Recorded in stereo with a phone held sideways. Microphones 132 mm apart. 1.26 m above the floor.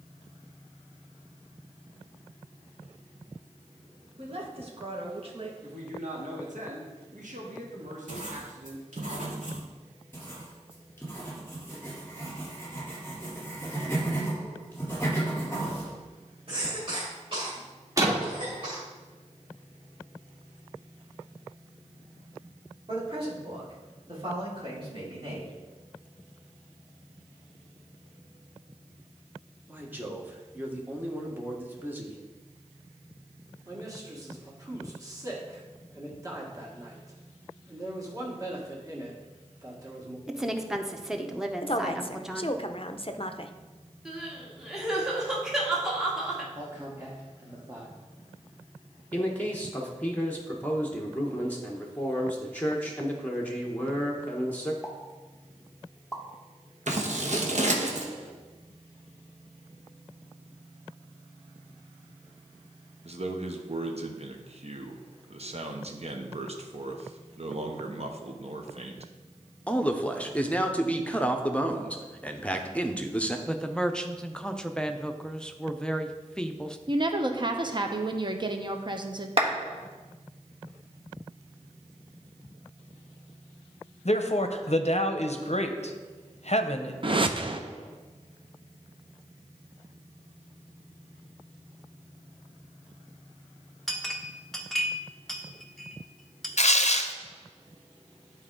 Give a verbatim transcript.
We left this grotto, which lay... If we do not know its end, we shall be at the mercy of accident. For the present book, the following claims may be made. By Jove, you're the only one aboard that's busy. My mistress's papoose was sick, and it died that night. And there was one benefit in it, that there was more... It's an expensive city to live inside, Uncle John. She will come round, said Martha. Oh, God! I'll come at and the flat. In the case of Peter's proposed improvements and reforms, the church and the clergy were concerned. As though his words had been a cue, the sounds again burst forth, no longer muffled nor faint. All the flesh is now to be cut off the bones and packed into the set. But the merchants and contraband hookers were very feeble. You never look half as happy when you're getting your presents in. Therefore, the Tao is great. Heaven.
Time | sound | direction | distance
4.2 | a woman speaking | 50° right (ahead or behind) | 1.5 m
5.6 | a man speaking | 80° right | 1.5 m
8.1 | writing | 80° right | 2.5 m
10.1 | writing | 15° left (ahead or behind) | 3 m
16.5 | a cough | 45° right (ahead or behind) | 2 m
18.0 | a door slam | 25° right (ahead or behind) | 2 m
22.9 | a man speaking | 45° right (ahead or behind) | 3 m
29.7 | a man speaking | 15° right (ahead or behind) | 1.3 m
33.7 | a man speaking | 25° right (ahead or behind) | 1.6 m
40.3 | a woman speaking | 5° right (ahead or behind) | 0.7 m
41.6 | a woman speaking | 45° left (ahead or behind) | 0.5 m
44.0 | crying | 5° right (ahead or behind) | 1.6 m
46.5 | a man speaking | 20° right (ahead or behind) | 1.2 m
49.1 | a man speaking | 10° left (ahead or behind) | 0.8 m
54.8 | a pop | 5° right (ahead or behind) | 1.3 m
56.9 | scissors | 70° right (ahead or behind) | 1.1 m
63.0 | a man speaking | 55° right (ahead or behind) | 0.9 m
69.7 | a man speaking | 10° left (ahead or behind) | 0.7 m
73.5 | a man speaking | 5° left (ahead or behind) | 0.5 m
76.9 | a woman speaking | 35° right (ahead or behind) | 0.8 m
79.4 | a clap | 50° right (ahead or behind) | 1.3 m
84.0 | a man speaking | 60° left (ahead or behind) | 0.6 m
87.0 | a whoosh | 45° right (ahead or behind) | 0.5 m
93.9 | a clink | centre (ahead or behind) | 0.8 m
96.6 | tearing paper | 60° left (ahead or behind) | 0.5 m